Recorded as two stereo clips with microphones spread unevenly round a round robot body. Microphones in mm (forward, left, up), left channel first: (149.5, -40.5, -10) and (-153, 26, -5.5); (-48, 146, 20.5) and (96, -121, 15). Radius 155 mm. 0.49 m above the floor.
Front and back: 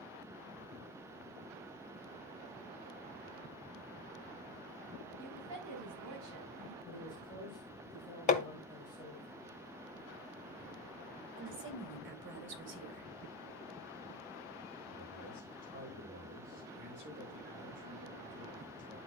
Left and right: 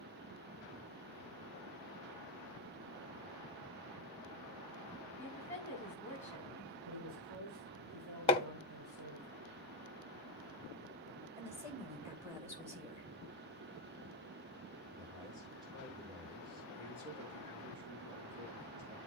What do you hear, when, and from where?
5.2 s a woman speaking: 160° right, 3.5 m
6.8 s a man speaking: 90° right, 3.5 m
8.3 s hammering: 50° left, 0.9 m
11.4 s a woman speaking: 140° right, 3 m
15.0 s a man speaking: 140° right, 7 m
16.7 s a man speaking: 135° right, 6 m